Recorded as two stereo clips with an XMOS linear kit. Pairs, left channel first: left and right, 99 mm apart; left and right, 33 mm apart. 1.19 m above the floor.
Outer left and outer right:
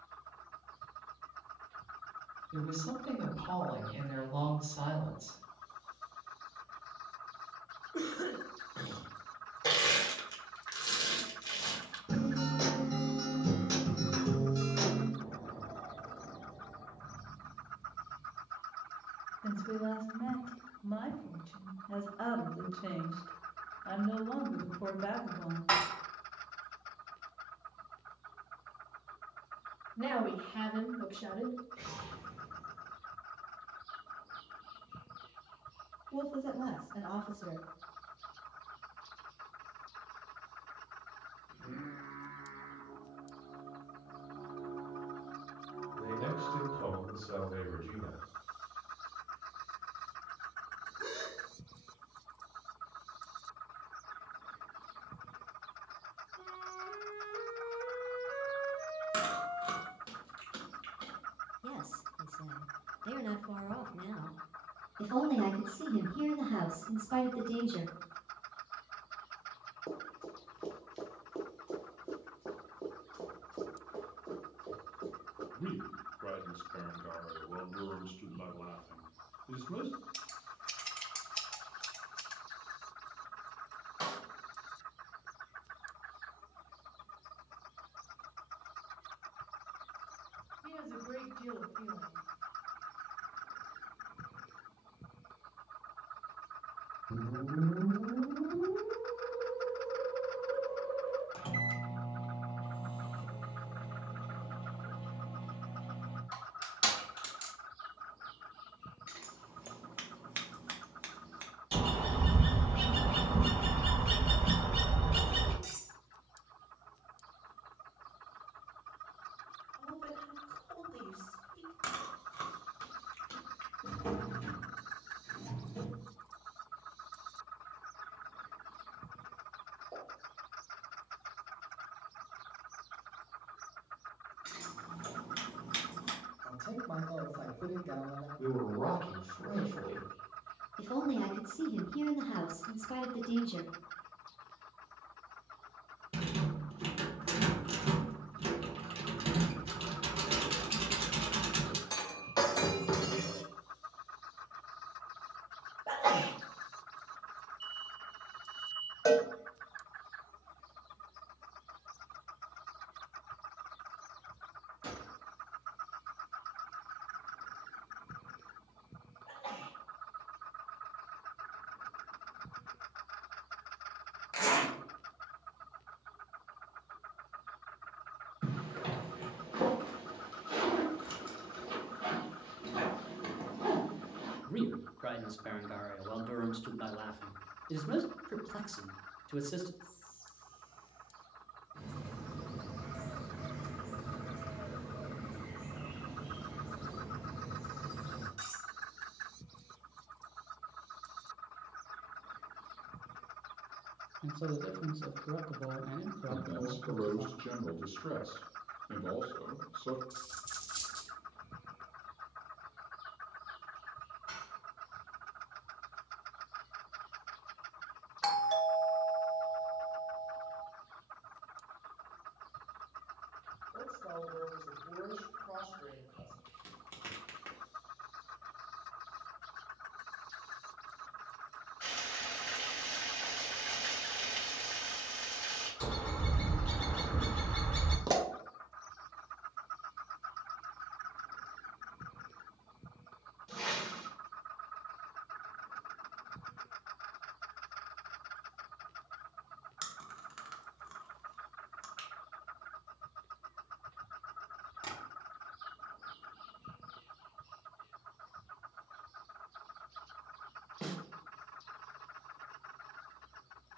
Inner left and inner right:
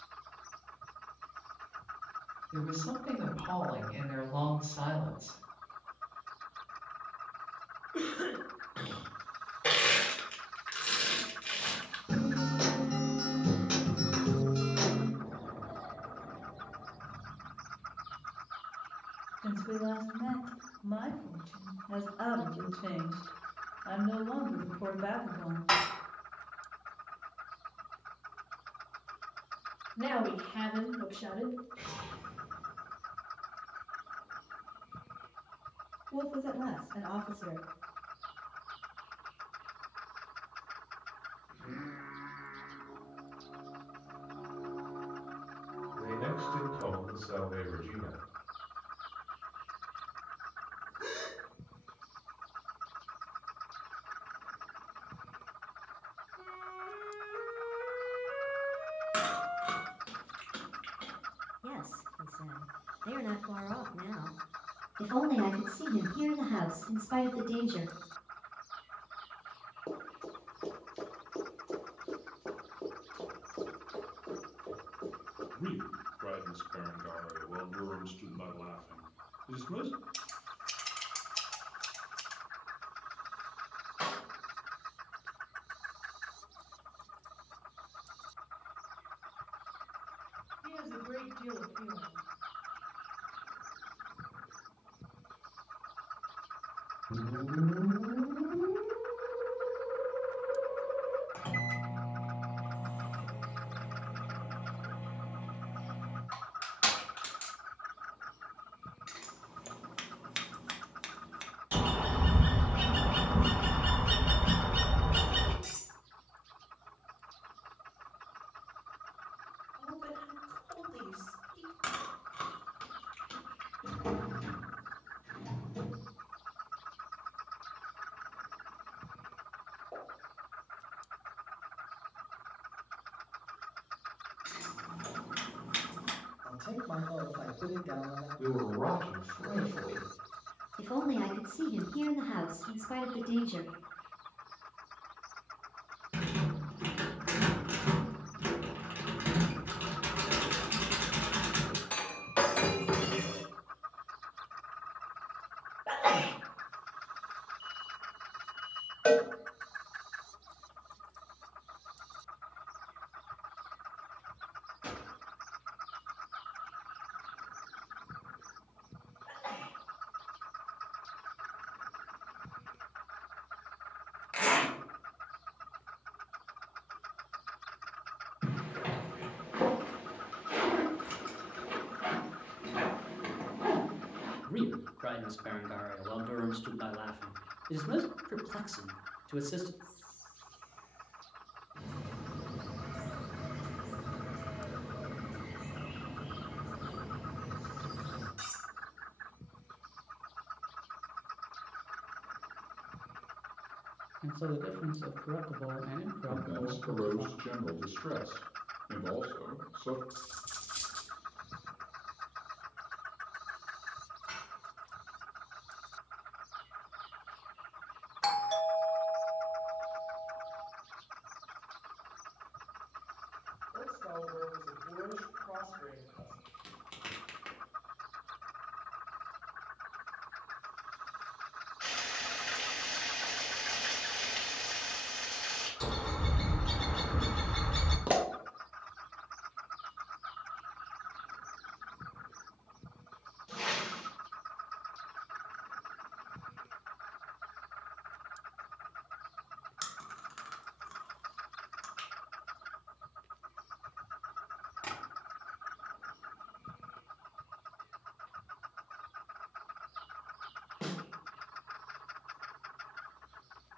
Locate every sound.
2.5 s a woman speaking: 75° right (ahead or behind), 2 m
7.9 s a cough: 35° left (ahead or behind), 0.6 m
9.6 s crushing: 40° left (ahead or behind), 1.0 m
12.1 s a guitar: 35° right (ahead or behind), 2 m
15.2 s an explosion: 60° right (ahead or behind), 1.6 m
19.4 s a woman speaking: 10° left (ahead or behind), 1.3 m
25.7 s dishes clattering: 15° left (ahead or behind), 0.9 m
30.0 s a woman speaking: 15° right (ahead or behind), 1.5 m
31.8 s an explosion: 40° right (ahead or behind), 2 m
36.1 s a woman speaking: 50° right (ahead or behind), 2.5 m
41.5 s singing: 75° right (ahead or behind), 1.1 m
45.9 s a man speaking: 55° right (ahead or behind), 2.5 m
51.0 s a gasp: 45° right (ahead or behind), 1.8 m
56.4 s a flute: 50° right (ahead or behind), 2 m
59.1 s chewing: 55° right (ahead or behind), 1.3 m
61.6 s a woman speaking: 70° right (ahead or behind), 0.5 m
65.0 s a woman speaking: 70° right (ahead or behind), 0.8 m
69.9 s running footsteps: 30° left (ahead or behind), 1.3 m; by 75.4 s 50° right (ahead or behind), 2.5 m
75.5 s a man speaking: 15° left (ahead or behind), 0.8 m
80.1 s scissors: 10° left (ahead or behind), 0.6 m
84.0 s a snare drum: 45° right (ahead or behind), 2 m
90.6 s a woman speaking: 5° right (ahead or behind), 1.4 m
97.1 s a whoosh: 50° right (ahead or behind), 1.3 m
101.3 s a microwave: 65° left (ahead or behind), 0.6 m
106.3 s crushing: 55° left (ahead or behind), 1.7 m
109.1 s scissors: 20° right (ahead or behind), 0.7 m
111.7 s a bird: 75° right (ahead or behind), 1.0 m
115.6 s cutlery clinking: 35° right (ahead or behind), 1.9 m
119.8 s a woman speaking: 15° left (ahead or behind), 2 m
121.8 s chewing: 30° left (ahead or behind), 1.1 m
123.8 s a drawer: 20° left (ahead or behind), 1.2 m
129.9 s a pop: 40° right (ahead or behind), 1.7 m
134.4 s scissors: 65° right (ahead or behind), 2.5 m
136.4 s a man speaking: 30° right (ahead or behind), 1.2 m
138.4 s a man speaking: 60° left (ahead or behind), 1.4 m
140.8 s a woman speaking: 70° left (ahead or behind), 0.7 m
146.1 s a rattle: 75° right (ahead or behind), 0.6 m
151.9 s breaking glass: 40° left (ahead or behind), 0.6 m
155.9 s a sneeze: 40° right (ahead or behind), 0.8 m
157.6 s an explosion: 75° right (ahead or behind), 2 m
159.1 s a cowbell: 35° left (ahead or behind), 0.5 m
164.8 s a gunshot: 55° right (ahead or behind), 1.3 m
169.3 s a sneeze: 75° left (ahead or behind), 1.0 m
174.3 s a zipper: 35° left (ahead or behind), 1.2 m
178.4 s a zipper: 60° right (ahead or behind), 1.0 m
184.5 s a man speaking: 5° left (ahead or behind), 0.6 m
189.8 s whispering: 60° left (ahead or behind), 0.6 m
191.7 s a bird: 25° right (ahead or behind), 2 m
198.4 s cutlery clinking: 75° right (ahead or behind), 2 m
204.2 s a man speaking: 55° right (ahead or behind), 0.6 m
206.3 s a man speaking: 65° right (ahead or behind), 1.1 m
210.1 s a dropped coin: 45° left (ahead or behind), 0.8 m
214.3 s dishes clattering: 60° right (ahead or behind), 2.5 m
218.2 s a doorbell: centre (ahead or behind), 0.9 m
223.7 s a woman speaking: 55° right (ahead or behind), 1.5 m
226.4 s a crack: 25° right (ahead or behind), 1.0 m
231.8 s frying: 15° left (ahead or behind), 2 m
235.8 s a bird: 10° left (ahead or behind), 1.0 m
238.1 s a pop: 40° right (ahead or behind), 0.7 m
243.5 s a whoosh: 5° left (ahead or behind), 1.1 m
249.8 s chewing: 5° right (ahead or behind), 0.7 m
252.0 s a finger snap: 75° right (ahead or behind), 0.9 m
254.8 s tapping: 55° left (ahead or behind), 1.2 m
260.8 s a snare drum: 5° left (ahead or behind), 1.0 m